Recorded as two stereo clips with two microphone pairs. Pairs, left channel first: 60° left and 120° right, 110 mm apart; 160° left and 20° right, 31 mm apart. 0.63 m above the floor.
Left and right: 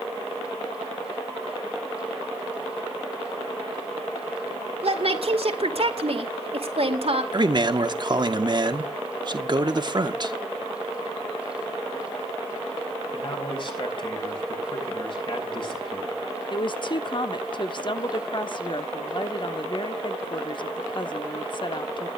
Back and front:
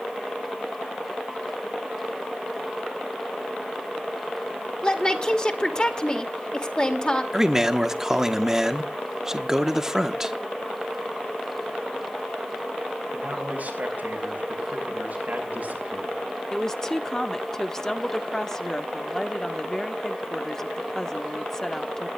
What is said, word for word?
Let my kinship protect me, exclaimed Tom. Every man worth calling a man should go to the front. Not only spectators, but cricketers had disappeared. It was too comic to have stumbled across Europe and lighted on the very headquarters of the puzzle we had set out to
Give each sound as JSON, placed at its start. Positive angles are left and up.
{"t": 4.8, "sound": "a woman speaking", "azimuth_deg": -140, "distance_m": 2.0}
{"t": 7.3, "sound": "a man speaking", "azimuth_deg": -90, "distance_m": 1.1}
{"t": 13.1, "sound": "a man speaking", "azimuth_deg": 20, "distance_m": 5.5}
{"t": 16.5, "sound": "a woman speaking", "azimuth_deg": 90, "distance_m": 1.0}